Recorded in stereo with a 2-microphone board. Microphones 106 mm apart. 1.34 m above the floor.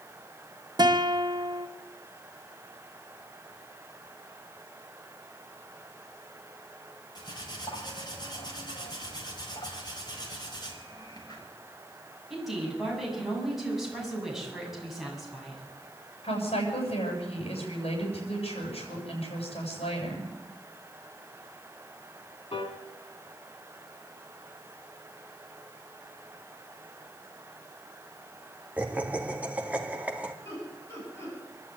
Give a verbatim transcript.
Indeed, Barbe can only to express a wish for it to be satisfied. How psychotherapy is related to the church will interest us later.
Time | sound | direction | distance
0.8 | a guitar | 40° right (ahead or behind) | 1.5 m
7.2 | cutlery clinking | 40° left (ahead or behind) | 4.5 m
12.3 | a woman speaking | 5° right (ahead or behind) | 8 m
16.2 | a woman speaking | 65° left (ahead or behind) | 8 m
22.5 | a piano | 60° left (ahead or behind) | 2.5 m
28.8 | laughter | 15° right (ahead or behind) | 2.5 m
30.4 | laughter | 25° left (ahead or behind) | 9.5 m